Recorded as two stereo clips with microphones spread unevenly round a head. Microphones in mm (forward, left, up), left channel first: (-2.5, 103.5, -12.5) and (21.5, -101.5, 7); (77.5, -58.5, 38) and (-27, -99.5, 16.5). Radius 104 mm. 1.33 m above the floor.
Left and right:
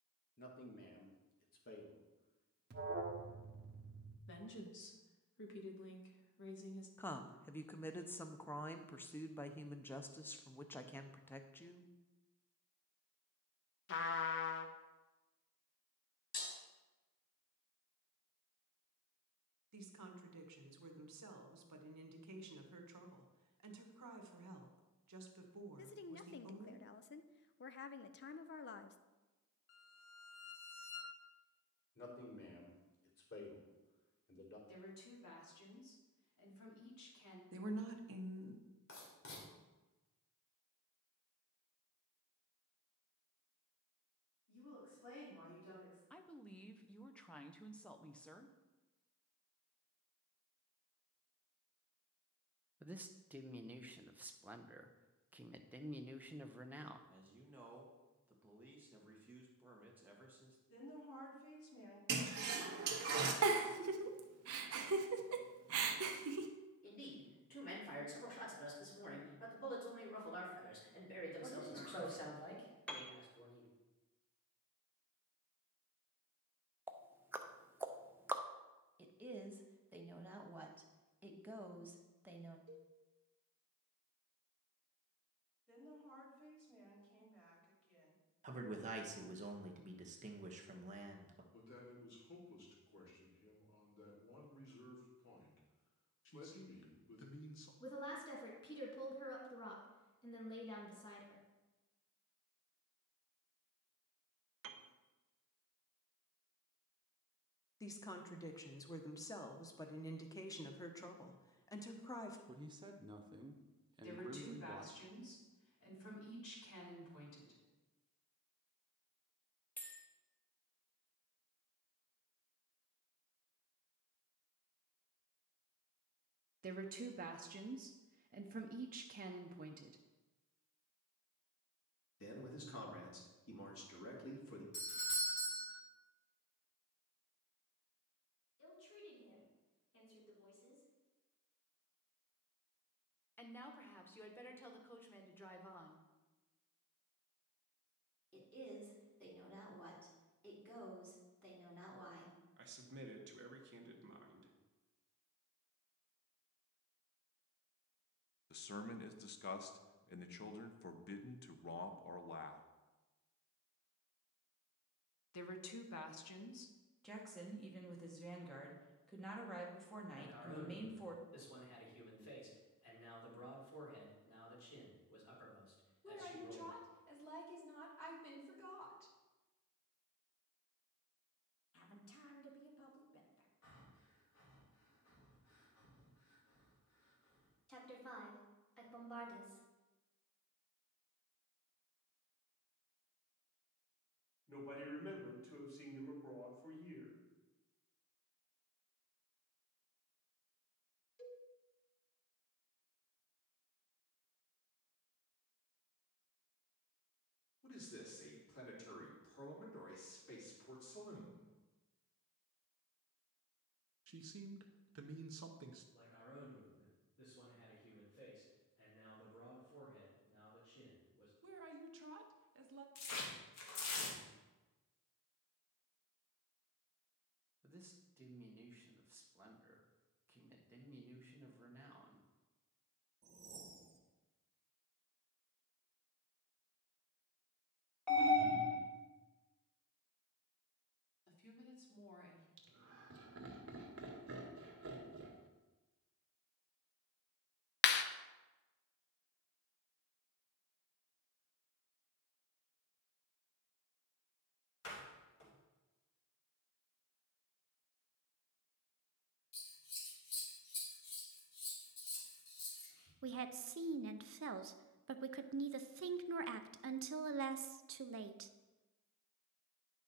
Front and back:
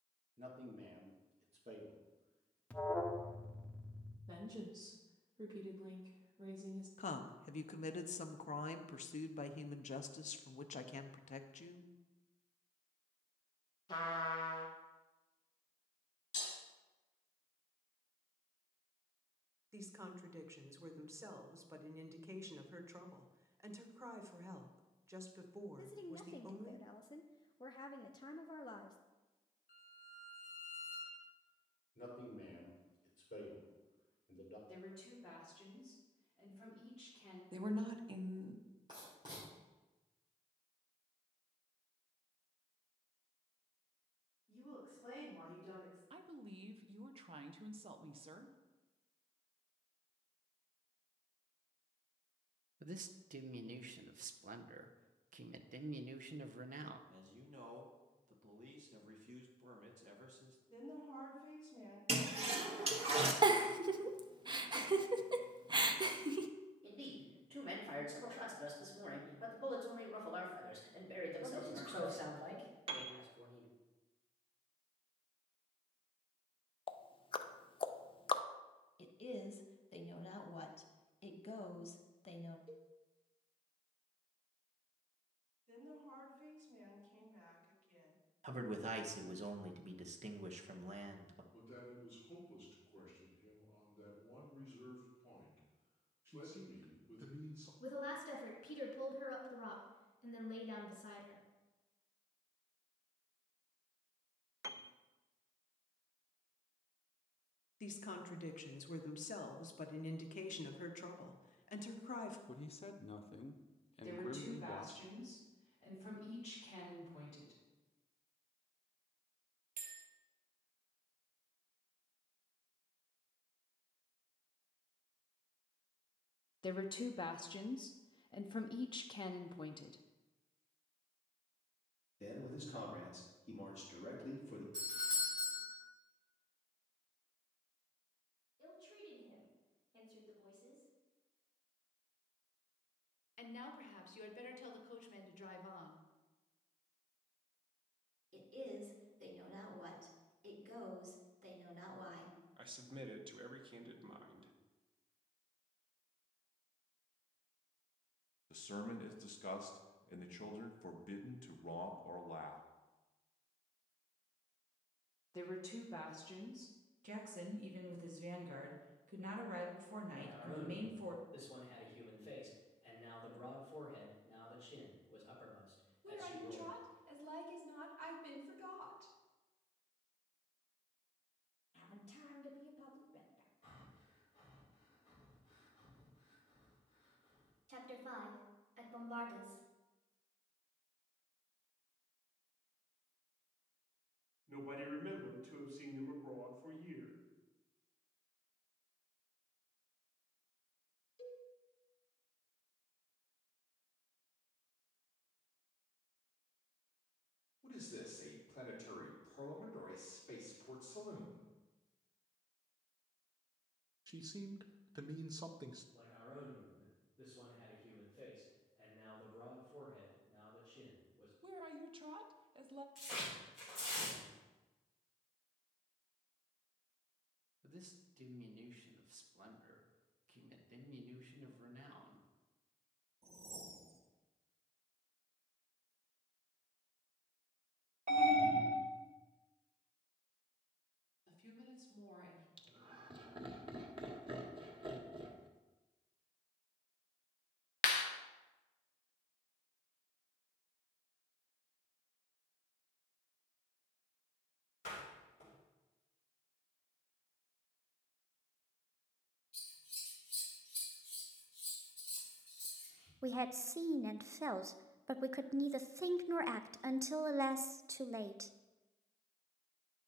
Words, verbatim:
Nothing, ma'am. It's fatal. Vengeance, repeated Link, raising his... Come, have you committed some crime pursued by human justice from which I can protect you? These contradictions were themselves but an indication of her trouble, and her cry for help just before Visiting was nothing, the only... declared Allison. We're having the time of our lives. Nothing, ma'am. It's fatal. And the doctor... There were two bastions, and from each can... They were not in... You will explain why you don't... Ex I believe you are trying to insult me, sir. With this diminution of splendor came a diminution of renown. As you know, the police have refused permits ever since... Then the hard-faced man... Indeed, two men fired several shots at us this morning, but the bullets only ruffled our feathers and buried themselves in our clothes. Sound like? They asked for you. It is, they know not what. It goes, they know. Then the hard-faced man came back again. Covered with ice, it was only to be distinguished from land. But then it was hopeless to question him on that one reserved point. Sleddy with the means. With a last effort, Peter pulled her up the rock and then lay down beside her. These contradictions were themselves but an indication of her trouble, and her cry for... When he said nothing... And there were two bastions, and from each cannon pointed. There were two bastions, and from each cannon pointed. Then, with his comrades, he marched directly for the... Ill-treated him, answered the voices. And now perhaps you had better tell the coachman to drive on. It is, they know not what. It goes, they know not why. I submit it to every candid mind. The sermon is discussed, and the children forbidden to romp or laugh. There were two bastions. Jackson, even with his vanguard, could not arrive before night on the main fort. This one had a human face, and now the broad forehead, now the chin, was uppermost. Where are you, Trot? As like as not, I've been forgot. Haven't time to be a public bender. Chapter five, at Bombardas. Nobody remembered to have seen them abroad for years. What is this, a planetary parliament or a spaceport saloon? She seemed to mean something like our own movement. This one had a human face, and now the broad forehead, now the chin was... Where are you, Trot? As le... With this diminution of splendor came a diminution of renown. A few minutes more and... We had seen and felt, but we could neither think nor act until, alas, too late.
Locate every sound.
0.4 s a man speaking: 145° left, 1.3 m
2.7 s an alarm: 65° right, 1.0 m
4.3 s a woman speaking: 135° left, 1.5 m
7.0 s a woman speaking: 20° left, 0.7 m
13.9 s a trumpet: 75° left, 0.7 m
16.3 s breaking glass: 45° left, 4 m
19.7 s a woman speaking: 95° right, 1.3 m
25.8 s a woman speaking: 85° left, 0.6 m
29.7 s a violin: 60° left, 1.0 m
31.9 s a man speaking: 55° left, 3.5 m
34.7 s a woman speaking: 105° left, 2.5 m
37.5 s a woman speaking: 110° right, 1.2 m
38.9 s writing: 130° left, 2.5 m
44.5 s a woman speaking: 105° left, 3.5 m
46.1 s a woman speaking: straight behind, 0.7 m
52.8 s a man speaking: 165° right, 0.6 m
57.1 s a man speaking: 165° right, 1.6 m
60.7 s a woman speaking: 125° left, 2.5 m
62.1 s a toilet flushing: 125° right, 1.5 m
63.4 s a giggle: 105° right, 0.8 m
66.8 s a man speaking: 145° left, 5 m
71.4 s a man speaking: 165° left, 3 m
72.9 s a piano: 175° left, 0.8 m
76.9 s ticking: straight ahead, 0.5 m
79.0 s a woman speaking: 5° right, 1.1 m
82.7 s a cowbell: 115° right, 1.7 m
85.7 s a woman speaking: 175° right, 3 m
88.4 s a man speaking: 140° right, 1.1 m
91.5 s a man speaking: 100° left, 3.5 m
96.2 s a man speaking: 125° left, 1.1 m
97.8 s a woman speaking: 30° left, 2.5 m
104.6 s a piano: 105° right, 0.6 m
107.8 s a woman speaking: 25° left, 1.0 m
112.5 s a man speaking: 15° right, 0.9 m
114.0 s a woman speaking: 80° left, 4 m
119.8 s a bell: straight behind, 0.9 m
126.6 s a woman speaking: 30° right, 0.6 m
132.2 s a man speaking: 75° left, 2.5 m
134.7 s a doorbell: 140° left, 3 m
138.6 s a woman speaking: 130° left, 4.5 m
143.4 s a woman speaking: 20° left, 1.2 m
148.3 s a woman speaking: straight behind, 3 m
152.6 s a man speaking: 125° right, 1.3 m
158.5 s a man speaking: 55° left, 0.8 m
165.3 s a woman speaking: 95° left, 1.0 m
167.0 s a woman speaking: 175° right, 1.7 m
170.2 s a man speaking: 90° left, 3.5 m
176.0 s a woman speaking: 175° left, 3.5 m
181.7 s a woman speaking: 75° left, 2 m
183.6 s breathing: 85° left, 3 m
187.7 s a woman speaking: 175° right, 2.5 m
194.5 s a man speaking: 175° left, 3.5 m
201.2 s a cowbell: 5° left, 1.5 m
207.6 s a man speaking: 70° left, 3.5 m
214.1 s a man speaking: 110° right, 0.7 m
215.9 s a man speaking: 125° left, 3.5 m
221.4 s a woman speaking: 115° right, 1.1 m
222.9 s tearing paper: 110° left, 1.5 m
227.6 s a man speaking: 165° right, 1.5 m
233.2 s a whoosh: 130° right, 1.5 m
238.1 s an alarm: 175° right, 2.5 m
241.3 s a woman speaking: 55° left, 2.5 m
242.6 s laughter: 120° right, 1.8 m
247.8 s a clap: 55° left, 0.6 m
254.8 s a door slam: 70° left, 3.5 m
259.5 s scissors: 105° left, 3 m
263.2 s a woman speaking: 105° right, 0.6 m